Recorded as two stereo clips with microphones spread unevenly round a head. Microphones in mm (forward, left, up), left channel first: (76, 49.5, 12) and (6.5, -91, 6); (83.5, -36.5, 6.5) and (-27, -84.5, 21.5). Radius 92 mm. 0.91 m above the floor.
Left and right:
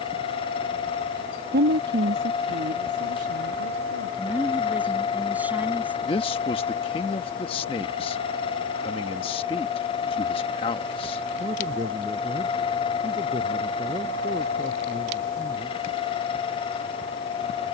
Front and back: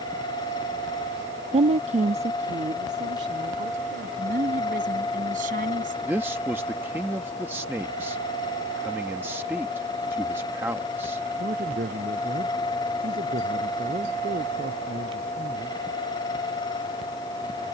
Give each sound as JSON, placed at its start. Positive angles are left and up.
{"t": 1.5, "sound": "a woman speaking", "azimuth_deg": -120}
{"t": 4.2, "sound": "a woman speaking", "azimuth_deg": 160}
{"t": 6.0, "sound": "a man speaking", "azimuth_deg": 125}
{"t": 11.4, "sound": "a man speaking", "azimuth_deg": 175}